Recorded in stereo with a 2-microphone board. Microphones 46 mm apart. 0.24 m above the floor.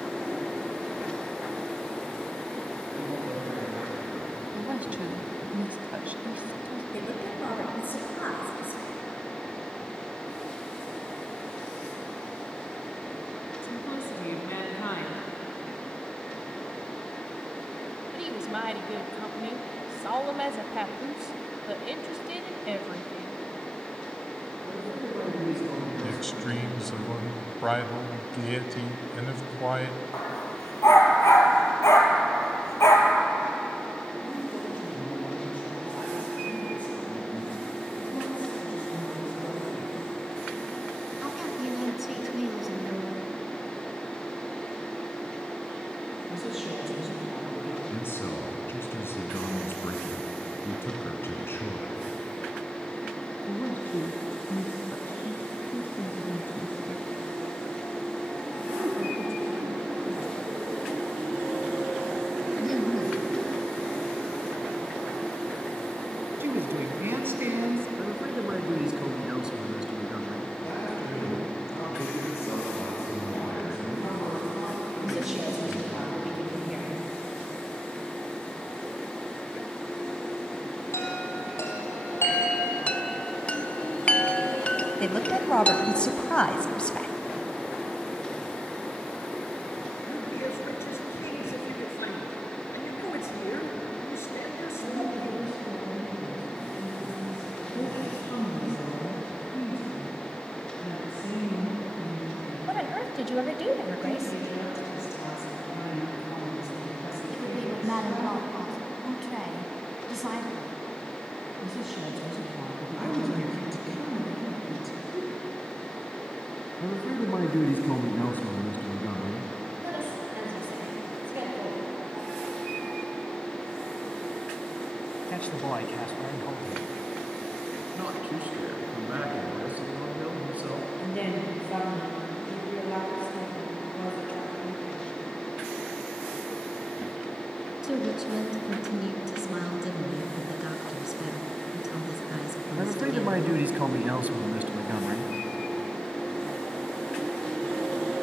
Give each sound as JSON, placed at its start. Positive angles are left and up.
{"t": 2.9, "sound": "a man speaking", "side_deg": -25, "distance_m": 9.5}
{"t": 4.5, "sound": "a woman speaking", "side_deg": -35, "distance_m": 1.2}
{"t": 6.9, "sound": "a woman speaking", "side_deg": 50, "distance_m": 3.5}
{"t": 13.6, "sound": "a woman speaking", "side_deg": 55, "distance_m": 2.0}
{"t": 18.1, "sound": "a woman speaking", "side_deg": -15, "distance_m": 0.9}
{"t": 24.6, "sound": "a man speaking", "side_deg": -10, "distance_m": 10.0}
{"t": 26.0, "sound": "a man speaking", "side_deg": 5, "distance_m": 0.9}
{"t": 30.1, "sound": "a dog barking", "side_deg": 80, "distance_m": 2.5}
{"t": 34.2, "sound": "a man speaking", "side_deg": 35, "distance_m": 9.0}
{"t": 41.2, "sound": "a woman speaking", "side_deg": -5, "distance_m": 2.5}
{"t": 46.3, "sound": "a woman speaking", "side_deg": -5, "distance_m": 5.5}
{"t": 47.9, "sound": "a man speaking", "side_deg": 55, "distance_m": 2.5}
{"t": 53.5, "sound": "a woman speaking", "side_deg": 50, "distance_m": 1.9}
{"t": 58.7, "sound": "a woman speaking", "side_deg": -75, "distance_m": 5.0}
{"t": 62.6, "sound": "laughter", "side_deg": 5, "distance_m": 1.0}
{"t": 66.4, "sound": "a woman speaking", "side_deg": -55, "distance_m": 2.0}
{"t": 68.0, "sound": "a man speaking", "side_deg": -15, "distance_m": 2.5}
{"t": 70.6, "sound": "a man speaking", "side_deg": 65, "distance_m": 6.0}
{"t": 75.0, "sound": "a woman speaking", "side_deg": 0, "distance_m": 6.5}
{"t": 80.9, "sound": "a chime", "side_deg": 75, "distance_m": 3.0}
{"t": 82.9, "sound": "a chime", "side_deg": 25, "distance_m": 0.8}
{"t": 85.0, "sound": "a woman speaking", "side_deg": 25, "distance_m": 1.1}
{"t": 90.0, "sound": "a man speaking", "side_deg": 70, "distance_m": 3.0}
{"t": 94.8, "sound": "a woman speaking", "side_deg": 10, "distance_m": 6.5}
{"t": 97.8, "sound": "a woman speaking", "side_deg": 55, "distance_m": 3.0}
{"t": 102.7, "sound": "a woman speaking", "side_deg": -5, "distance_m": 1.3}
{"t": 104.0, "sound": "a woman speaking", "side_deg": 80, "distance_m": 7.5}
{"t": 107.3, "sound": "a woman speaking", "side_deg": -5, "distance_m": 1.8}
{"t": 111.6, "sound": "a woman speaking", "side_deg": -5, "distance_m": 2.0}
{"t": 113.0, "sound": "a woman speaking", "side_deg": 0, "distance_m": 5.5}
{"t": 116.8, "sound": "a man speaking", "side_deg": 45, "distance_m": 1.3}
{"t": 119.8, "sound": "a woman speaking", "side_deg": -50, "distance_m": 6.5}
{"t": 125.3, "sound": "a man speaking", "side_deg": 30, "distance_m": 1.2}
{"t": 128.0, "sound": "a man speaking", "side_deg": -35, "distance_m": 3.0}
{"t": 131.0, "sound": "a woman speaking", "side_deg": 30, "distance_m": 4.5}
{"t": 137.8, "sound": "a woman speaking", "side_deg": -10, "distance_m": 2.5}
{"t": 142.8, "sound": "a man speaking", "side_deg": -35, "distance_m": 1.1}